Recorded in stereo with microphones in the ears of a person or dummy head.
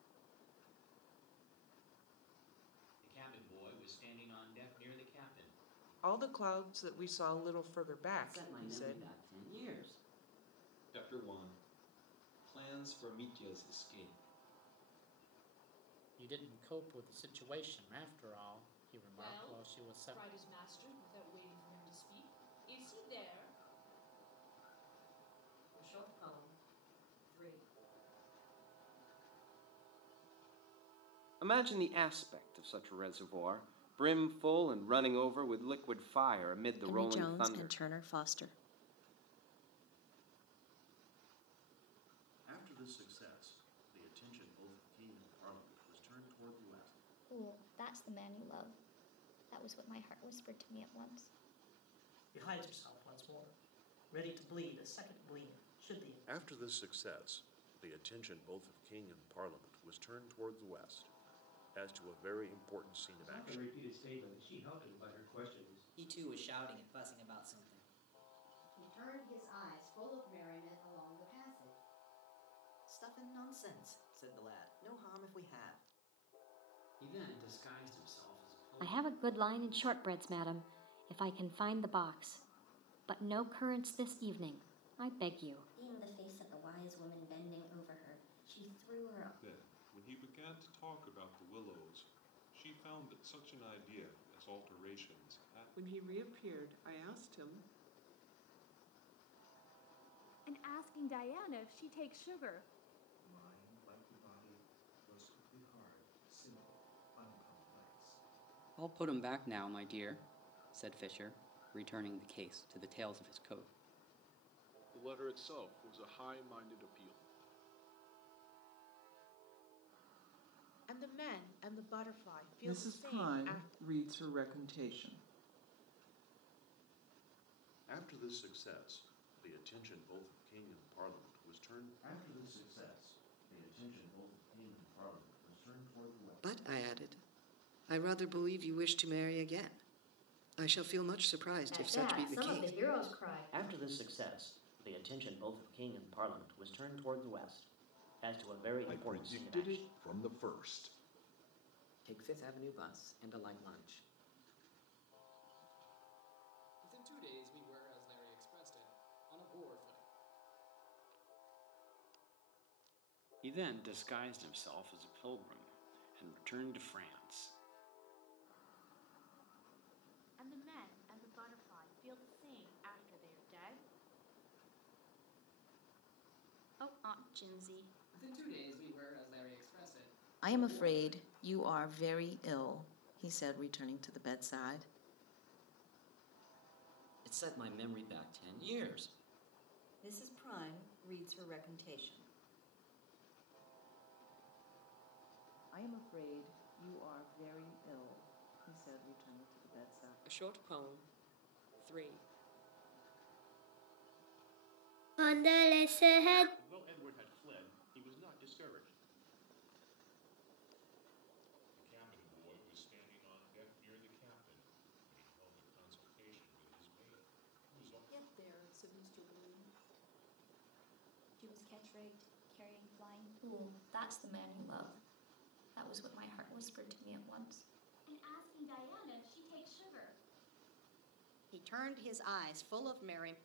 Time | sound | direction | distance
3.0 | a man speaking | 65° left (ahead or behind) | 7.5 m
6.0 | a woman speaking | 75° left (ahead or behind) | 1.4 m
8.2 | a man speaking | 25° right (ahead or behind) | 4 m
10.9 | a man speaking | 40° left (ahead or behind) | 8.5 m
16.2 | a man speaking | 5° right (ahead or behind) | 1.3 m
19.1 | a woman speaking | 30° left (ahead or behind) | 6 m
25.8 | a woman speaking | 70° left (ahead or behind) | 8.5 m
31.4 | a man speaking | 40° right (ahead or behind) | 0.9 m
36.9 | a woman speaking | 80° left | 0.7 m
42.5 | a man speaking | 75° right (ahead or behind) | 6.5 m
47.3 | a woman speaking | 50° left (ahead or behind) | 1.6 m
52.3 | a man speaking | 55° left (ahead or behind) | 4 m
56.3 | a man speaking | 5° right (ahead or behind) | 0.9 m
63.2 | a man speaking | 85° left | 9.5 m
66.0 | a man speaking | 35° right (ahead or behind) | 3.5 m
68.8 | a woman speaking | 55° left (ahead or behind) | 10 m
72.9 | a man speaking | 75° left (ahead or behind) | 2.5 m
77.0 | a man speaking | 80° left | 4.5 m
78.8 | a woman speaking | 35° right (ahead or behind) | 0.9 m
85.8 | a woman speaking | 65° left (ahead or behind) | 3.5 m
89.4 | a man speaking | 50° left (ahead or behind) | 3 m
95.8 | a woman speaking | 80° right | 1.5 m
100.5 | a woman speaking | 35° left (ahead or behind) | 0.6 m
103.2 | a man speaking | 50° left (ahead or behind) | 7.5 m
108.8 | a man speaking | centre (ahead or behind) | 0.9 m
114.9 | a man speaking | 15° right (ahead or behind) | 1.2 m
120.9 | a woman speaking | 60° left (ahead or behind) | 1.6 m
122.6 | a woman speaking | 75° right (ahead or behind) | 1.0 m
127.9 | a man speaking | 75° left (ahead or behind) | 2.5 m
132.0 | a man speaking | 60° left (ahead or behind) | 6 m
136.4 | a man speaking | 60° right (ahead or behind) | 0.9 m
141.7 | a woman speaking | 65° left (ahead or behind) | 2.5 m
143.5 | a man speaking | 35° right (ahead or behind) | 2.5 m
148.9 | a man speaking | 70° left (ahead or behind) | 1.1 m
152.1 | a man speaking | 70° left (ahead or behind) | 1.8 m
156.8 | a man speaking | 15° right (ahead or behind) | 4.5 m
163.4 | a man speaking | 50° right (ahead or behind) | 0.9 m
170.4 | a woman speaking | 15° right (ahead or behind) | 3 m
176.8 | a woman speaking | 70° right (ahead or behind) | 1.2 m
178.1 | a man speaking | 75° left (ahead or behind) | 9 m
180.4 | a woman speaking | 70° left (ahead or behind) | 0.9 m
187.2 | a man speaking | 60° right (ahead or behind) | 2.5 m
190.0 | a woman speaking | 20° left (ahead or behind) | 3.5 m
195.7 | a woman speaking | 40° left (ahead or behind) | 1.0 m
200.2 | a woman speaking | 35° right (ahead or behind) | 1.2 m
205.2 | singing | 50° right (ahead or behind) | 0.7 m
206.6 | a man speaking | 40° right (ahead or behind) | 2.5 m
211.8 | a man speaking | 35° right (ahead or behind) | 7 m
218.1 | a woman speaking | 50° left (ahead or behind) | 1.9 m
221.4 | a woman speaking | 10° left (ahead or behind) | 2 m
223.4 | a woman speaking | 70° right (ahead or behind) | 3 m
228.1 | a woman speaking | 85° left | 6.5 m
231.5 | a woman speaking | 60° right (ahead or behind) | 1.2 m